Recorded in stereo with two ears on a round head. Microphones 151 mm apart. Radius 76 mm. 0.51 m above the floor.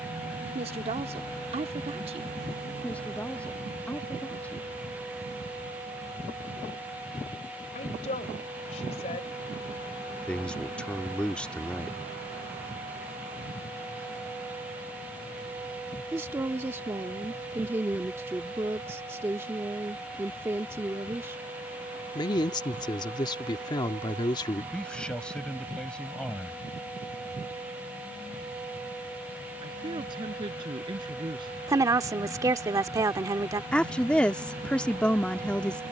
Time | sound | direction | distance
0.6 | a woman speaking | 35° right (ahead or behind) | ?
2.8 | a woman speaking | 10° left (ahead or behind) | ?
7.8 | a woman speaking | 40° left (ahead or behind) | ?
10.3 | a man speaking | 5° left (ahead or behind) | ?
16.1 | a woman speaking | 15° right (ahead or behind) | ?
22.1 | a man speaking | 25° left (ahead or behind) | ?
24.7 | a man speaking | 5° left (ahead or behind) | ?
29.6 | a man speaking | 30° right (ahead or behind) | ?
31.7 | a woman speaking | 20° right (ahead or behind) | ?
33.7 | a woman speaking | 5° left (ahead or behind) | ?